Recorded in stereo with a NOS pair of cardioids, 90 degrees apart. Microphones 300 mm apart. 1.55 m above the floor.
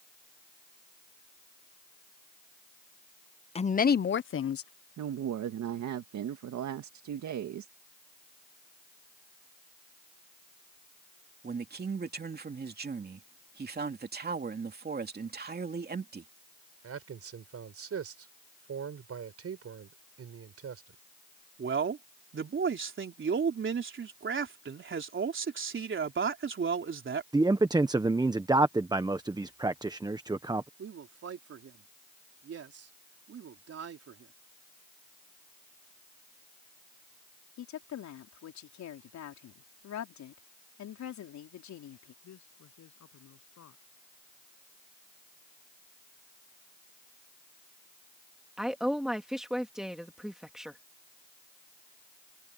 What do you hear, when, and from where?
3.5 s a woman speaking: 20° left; by 4.7 s 50° left
5.0 s a woman speaking: 70° right
11.4 s a man speaking: 30° right
16.8 s a man speaking: 50° right
21.6 s a man speaking: 40° right
27.3 s a man speaking: 15° right
30.8 s a man speaking: 55° right
37.6 s a woman speaking: 65° left
42.2 s a man speaking: 65° left
48.6 s a woman speaking: straight ahead